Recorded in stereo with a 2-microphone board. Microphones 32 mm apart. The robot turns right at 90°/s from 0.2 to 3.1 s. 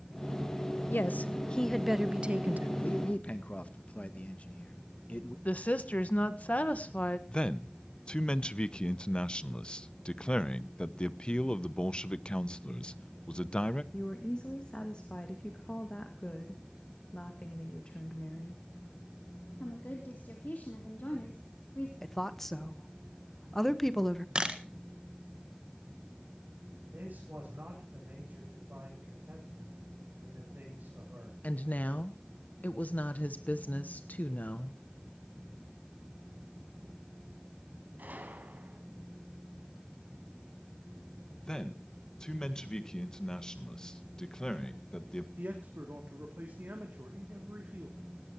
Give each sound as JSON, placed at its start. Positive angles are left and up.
{"t": 0.9, "sound": "a woman speaking", "azimuth_deg": 95, "distance_m": 0.9}
{"t": 2.8, "sound": "a man speaking", "side_deg": 70, "distance_m": 1.1}
{"t": 5.5, "sound": "a woman speaking", "side_deg": 50, "distance_m": 1.5}
{"t": 7.3, "sound": "a man speaking", "side_deg": 30, "distance_m": 0.7}
{"t": 13.9, "sound": "a woman speaking", "side_deg": 35, "distance_m": 2.0}
{"t": 19.6, "sound": "a woman speaking", "side_deg": 60, "distance_m": 3.0}
{"t": 22.0, "sound": "a woman speaking", "side_deg": 10, "distance_m": 1.2}
{"t": 24.4, "sound": "a camera shutter", "side_deg": -30, "distance_m": 1.6}
{"t": 26.9, "sound": "a man speaking", "side_deg": -60, "distance_m": 8.0}
{"t": 31.4, "sound": "a woman speaking", "side_deg": 60, "distance_m": 1.1}
{"t": 38.0, "sound": "a gunshot", "side_deg": -65, "distance_m": 4.0}
{"t": 41.4, "sound": "a man speaking", "side_deg": 20, "distance_m": 1.6}
{"t": 45.4, "sound": "a man speaking", "side_deg": -80, "distance_m": 3.0}